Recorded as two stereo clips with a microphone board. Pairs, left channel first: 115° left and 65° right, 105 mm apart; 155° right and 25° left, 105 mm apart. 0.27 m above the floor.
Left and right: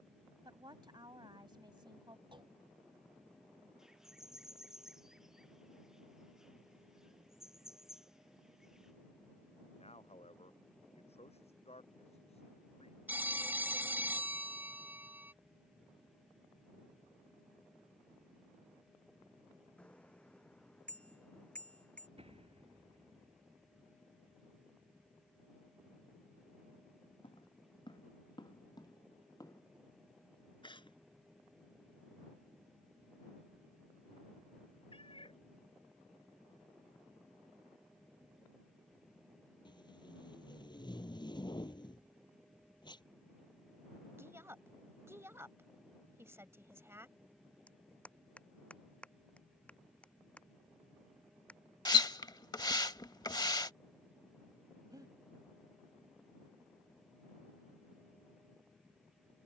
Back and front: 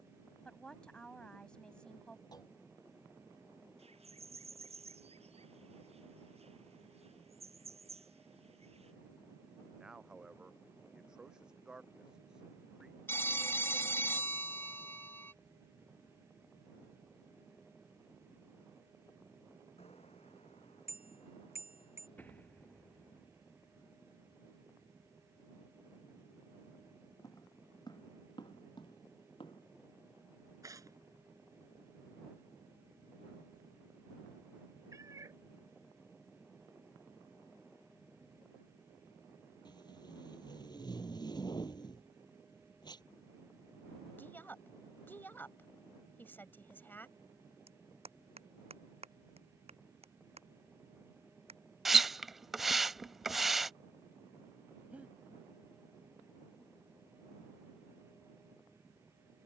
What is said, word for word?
but what to our eyes may seem hopeful. Now, however, the atrocious darkness seemed creeping. Gee up, he said to his hat.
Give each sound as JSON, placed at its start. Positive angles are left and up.
{"t": 0.5, "sound": "a woman speaking", "azimuth_deg": -80}
{"t": 2.3, "sound": "a clunk", "azimuth_deg": -105}
{"t": 3.8, "sound": "a bird", "azimuth_deg": 20}
{"t": 9.8, "sound": "a man speaking", "azimuth_deg": 105}
{"t": 13.1, "sound": "a phone ringing", "azimuth_deg": -120}
{"t": 19.8, "sound": "a bicycle bell", "azimuth_deg": -170}
{"t": 22.2, "sound": "an explosion", "azimuth_deg": -85}
{"t": 27.2, "sound": "footsteps", "azimuth_deg": 150}
{"t": 30.6, "sound": "tearing paper", "azimuth_deg": 80}
{"t": 34.9, "sound": "a cat meowing", "azimuth_deg": 85}
{"t": 39.6, "sound": "tape being pulled", "azimuth_deg": 155}
{"t": 44.2, "sound": "a woman speaking", "azimuth_deg": -105}
{"t": 47.7, "sound": "a clap", "azimuth_deg": 35}
{"t": 51.9, "sound": "a splash", "azimuth_deg": 110}
{"t": 54.9, "sound": "breathing", "azimuth_deg": -45}